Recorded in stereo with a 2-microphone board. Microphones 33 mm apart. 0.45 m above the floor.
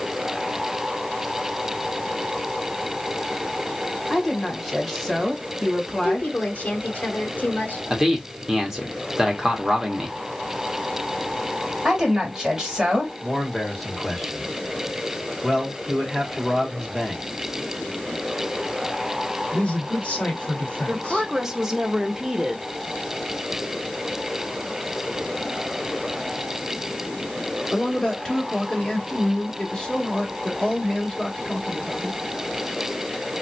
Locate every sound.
4.1 s a woman speaking: centre (ahead or behind), 1.4 m
6.0 s a woman speaking: 50° left (ahead or behind), 1.2 m
7.9 s a man speaking: 20° right (ahead or behind), 1.1 m
11.8 s a woman speaking: 15° right (ahead or behind), 2 m
13.2 s a man speaking: 10° left (ahead or behind), 1.6 m
19.5 s a man speaking: 40° left (ahead or behind), 1.7 m
20.9 s a woman speaking: 15° right (ahead or behind), 0.7 m
27.7 s a man speaking: 25° left (ahead or behind), 1.4 m